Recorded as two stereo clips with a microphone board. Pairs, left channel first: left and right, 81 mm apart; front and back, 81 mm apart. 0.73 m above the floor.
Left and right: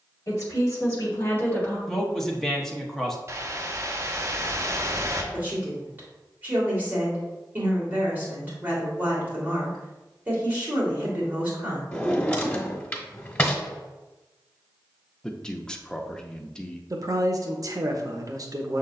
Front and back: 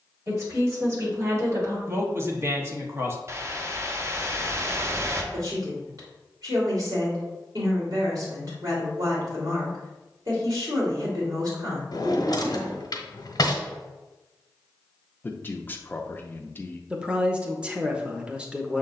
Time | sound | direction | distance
0.3 | a woman speaking | 135° left | 2.5 m
1.9 | a man speaking | 170° left | 0.8 m
3.3 | a whoosh | 135° right | 0.6 m
5.3 | a woman speaking | 155° right | 2 m
11.9 | a drawer | 30° left | 1.1 m
15.2 | a man speaking | 20° left | 0.5 m
16.9 | a man speaking | 105° right | 0.7 m